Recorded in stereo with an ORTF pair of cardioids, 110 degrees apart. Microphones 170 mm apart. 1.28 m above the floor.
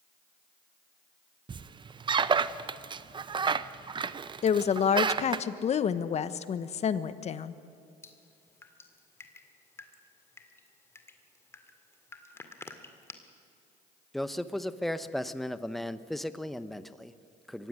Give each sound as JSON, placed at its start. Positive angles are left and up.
{"t": 1.5, "sound": "a squeak", "azimuth_deg": -30, "distance_m": 0.7}
{"t": 4.4, "sound": "a woman speaking", "azimuth_deg": 40, "distance_m": 1.1}
{"t": 8.0, "sound": "dripping", "azimuth_deg": 15, "distance_m": 2.0}
{"t": 14.1, "sound": "a man speaking", "azimuth_deg": 0, "distance_m": 0.8}